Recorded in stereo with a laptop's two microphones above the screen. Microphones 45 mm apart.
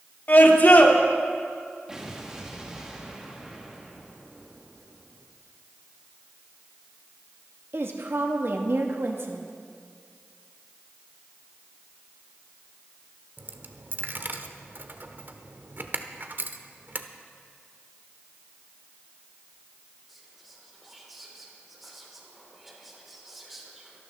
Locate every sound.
0.3 s a scream: 45° left (ahead or behind), 2 m
1.9 s an explosion: 15° right (ahead or behind), 1.5 m
7.7 s a woman speaking: 70° right (ahead or behind), 1.5 m
13.4 s a dropped coin: 45° right (ahead or behind), 0.9 m
20.1 s whispering: 5° right (ahead or behind), 4.5 m